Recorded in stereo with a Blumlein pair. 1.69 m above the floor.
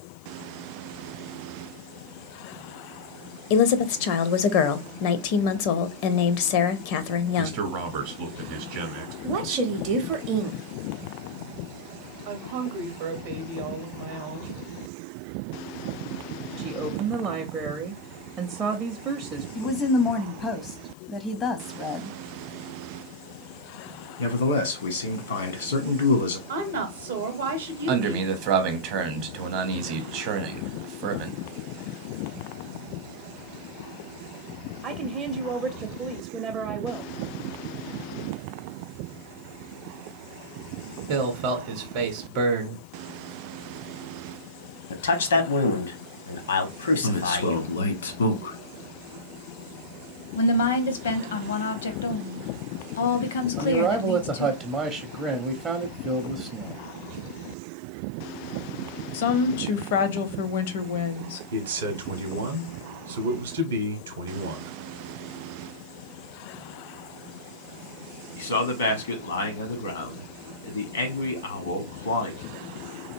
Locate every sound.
3.5 s a woman speaking: 45° left, 0.5 m
7.4 s a man speaking: 40° right, 0.8 m
9.2 s a woman speaking: 35° right, 0.6 m
12.2 s a woman speaking: 50° right, 0.7 m
16.6 s a woman speaking: 25° right, 0.5 m
19.6 s a woman speaking: 25° left, 0.5 m
24.2 s a man speaking: 70° left, 0.9 m
26.5 s a woman speaking: 60° right, 0.7 m
27.9 s a man speaking: 45° right, 0.8 m
34.8 s a woman speaking: 30° right, 0.5 m
41.1 s a man speaking: 40° right, 0.7 m
44.9 s a man speaking: 65° left, 0.8 m
47.0 s a man speaking: 65° left, 0.9 m
50.4 s a woman speaking: 65° left, 0.7 m
53.6 s a man speaking: 25° right, 0.6 m
59.1 s a woman speaking: 55° left, 0.6 m
61.5 s a man speaking: 65° right, 0.7 m
68.4 s a man speaking: 70° left, 0.9 m